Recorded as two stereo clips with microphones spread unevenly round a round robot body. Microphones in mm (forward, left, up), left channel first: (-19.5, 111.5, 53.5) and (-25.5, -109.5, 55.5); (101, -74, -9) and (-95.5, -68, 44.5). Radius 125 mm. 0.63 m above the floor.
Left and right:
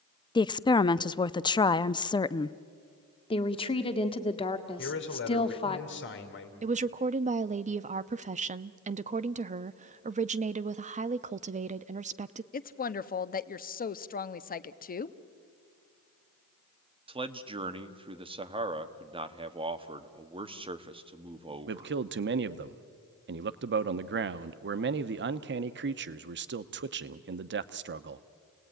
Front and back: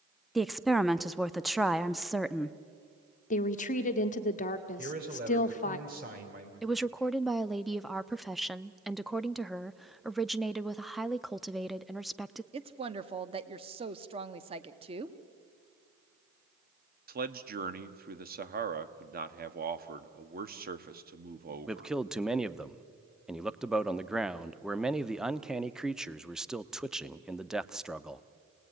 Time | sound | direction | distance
0.3 | a woman speaking | 50° left | 0.5 m
3.3 | a woman speaking | 25° left | 1.4 m
4.8 | a man speaking | 120° left | 2.5 m
6.6 | a woman speaking | 70° right | 0.6 m
12.5 | a woman speaking | 110° left | 0.8 m
17.1 | a man speaking | 145° right | 1.3 m
21.7 | a man speaking | 80° right | 0.8 m